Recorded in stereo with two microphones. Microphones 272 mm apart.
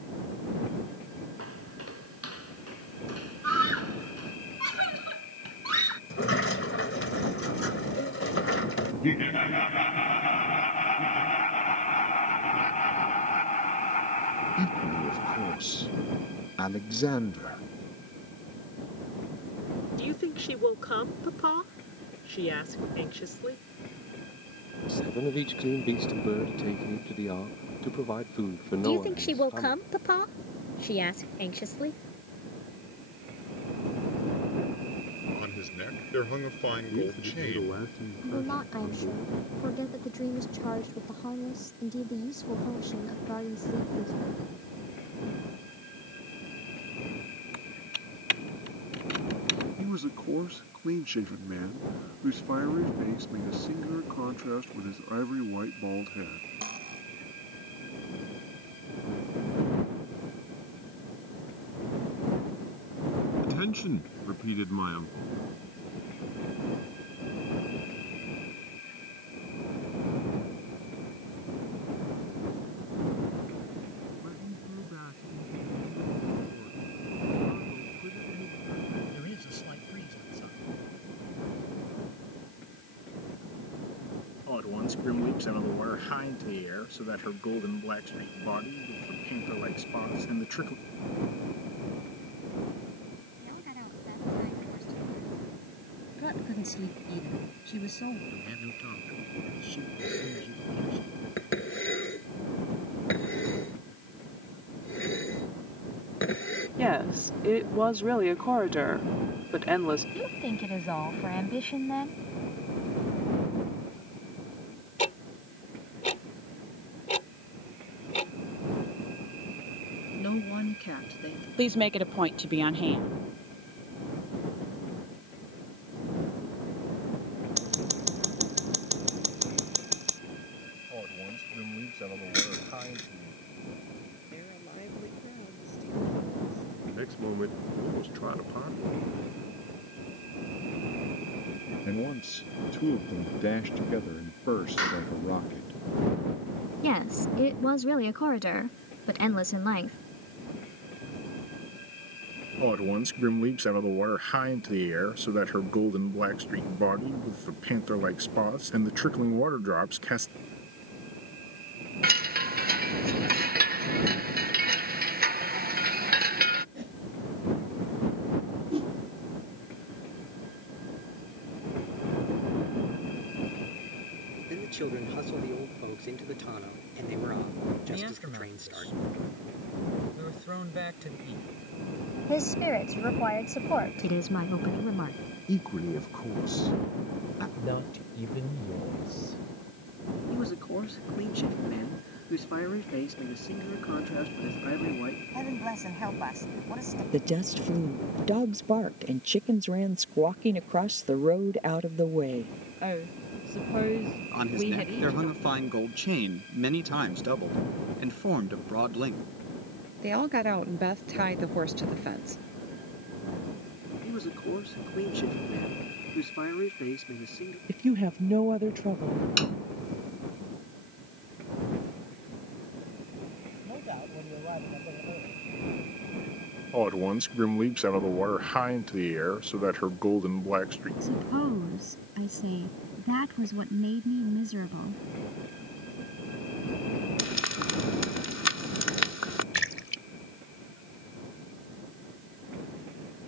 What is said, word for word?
Equally, of course, Alexandra. Do you think she will come, Papa? She asked anxiously. Seven of each clean beast and bird are taken into the ark to provide food for Noah. Do you think she will come, Papa? She asked anxiously. On his neck there hung a fine gold chain. You will not, I am sure, forget that the dream is charged with the harmless, indeed the useful function of guarding sleep for you. He was a coarse, clean-shaven man, whose fiery face made a singular contrast with his ivory-white bald head. Attention, repeated my uncle. There is a slight breeze outside. All at once, Grim leaps out of the water high into the air, so that her golden black-streaked body, with her panther-like spots and the trickle. Trot couldn't sleep either. She was so old and had no tongue. She'd shoot as soon as you could hear something. Yes, it was really a corridor, but endless. You think it is all for ambition, then? No one cat, then. Please make it a point to be on hand. All at once, Grim leaps out of the water high into the air. A lively crowd. The next moment, he almost tried a pot. And once, two of them dashed together and burst like a rocket. Yes, it was really a corridor, but endless in length. All at once, Grim leaps out of the water high into the air, so that her golden black-streaked body, with the panther-like spots and the trickling water drops, cast. Then the children hustled the old folks into the tonneau, and they were off, just as the train started. We were thrown back to the east. His spirits required support. It is my opening remark. Equally, of course. Not even yours. He was a coarse, clean-shaven man, whose fiery face made a singular contrast with his ivory white. Heaven bless and help us. What a step. The dust flew, dogs barked, and chickens ran squawking across the road out of the way. Oh, suppose on his we neck had there hung a fine gold chain, many times doubled, and formed of broad length. They all got out, and Beth tied the horse to the fence. He was a coarse, clean-shaven man, whose fiery face made a single. If you have no other trouble. No doubt when you're riding a little early. All at once, Grim leaps out of the water high into the air, so that her golden black streak. Suppose, I say, that was what made me miserable.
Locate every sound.
1.4 s footsteps: 60° right (ahead or behind); by 4.4 s 75° right (ahead or behind)
3.4 s a scream: 80° right
6.1 s a sliding door: 55° left (ahead or behind)
9.0 s laughter: 30° left (ahead or behind)
14.6 s a man speaking: 15° left (ahead or behind)
20.0 s a woman speaking: 60° left (ahead or behind)
24.9 s a man speaking: 20° left (ahead or behind)
28.8 s a woman speaking: 35° left (ahead or behind)
35.3 s a man speaking: 60° left (ahead or behind)
36.9 s a man speaking: 90° left
38.2 s a woman speaking: 15° left (ahead or behind)
47.5 s typing on a keyboard: 70° left (ahead or behind)
49.8 s a man speaking: 80° right
56.6 s cutlery clinking: 35° right (ahead or behind)
63.4 s a man speaking: 85° left
74.2 s a man speaking: 75° right (ahead or behind)
79.1 s a man speaking: 65° left (ahead or behind)
84.5 s a man speaking: 80° left
93.4 s a woman speaking: 40° right (ahead or behind)
96.2 s a woman speaking: 40° left (ahead or behind)
98.3 s a man speaking: 60° right (ahead or behind)
100.0 s dishes clattering: 50° left (ahead or behind)
106.8 s a woman speaking: 5° right (ahead or behind)
110.1 s a woman speaking: 5° left (ahead or behind)
115.0 s ticking: 25° left (ahead or behind)
120.2 s a woman speaking: 65° left (ahead or behind)
121.6 s a woman speaking: 20° right (ahead or behind)
127.6 s scissors: 25° right (ahead or behind)
130.9 s a man speaking: 15° right (ahead or behind)
132.3 s breaking glass: 55° left (ahead or behind)
134.3 s a woman speaking: 25° left (ahead or behind)
136.8 s a man speaking: 65° right (ahead or behind)
141.8 s a man speaking: 50° left (ahead or behind)
144.8 s a clap: 65° left (ahead or behind)
146.8 s a woman speaking: 80° left
152.6 s a man speaking: 60° right (ahead or behind)
162.0 s a chime: 35° right (ahead or behind)
166.8 s a whoosh: 45° right (ahead or behind)
168.7 s a whoosh: 20° right (ahead or behind)
174.5 s a man speaking: 50° right (ahead or behind)
177.9 s a man speaking: 50° right (ahead or behind)
182.3 s a woman speaking: 10° left (ahead or behind)
184.0 s a woman speaking: 80° left
185.5 s a man speaking: 15° left (ahead or behind)
187.6 s a woman speaking: 40° left (ahead or behind)
190.3 s a man speaking: 75° left (ahead or behind)
195.3 s a man speaking: 10° right (ahead or behind)
197.1 s a woman speaking: 30° right (ahead or behind)
202.8 s a woman speaking: 30° right (ahead or behind)
204.3 s a man speaking: 75° right (ahead or behind)
210.0 s a woman speaking: 40° right (ahead or behind)
214.0 s a man speaking: 75° left (ahead or behind)
217.7 s a woman speaking: 30° right (ahead or behind)
219.4 s a snare drum: 75° right (ahead or behind)
223.6 s a man speaking: 30° right (ahead or behind)
226.7 s a man speaking: 5° right (ahead or behind)
231.0 s a woman speaking: 65° right (ahead or behind)
237.2 s frying: 80° left
239.5 s a splash: 50° left (ahead or behind)